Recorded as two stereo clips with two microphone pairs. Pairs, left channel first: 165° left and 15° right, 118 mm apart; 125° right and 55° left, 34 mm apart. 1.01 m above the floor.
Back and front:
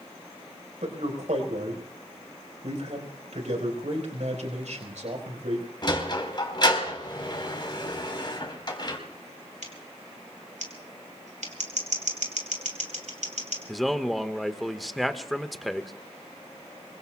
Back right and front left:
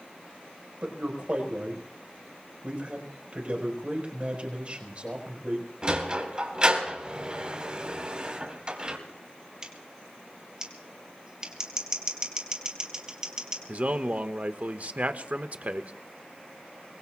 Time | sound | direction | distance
0.8 | a man speaking | straight ahead | 4 m
5.8 | a sliding door | 115° left | 4 m
9.6 | scissors | 15° right | 4 m
13.7 | a man speaking | 75° left | 1.2 m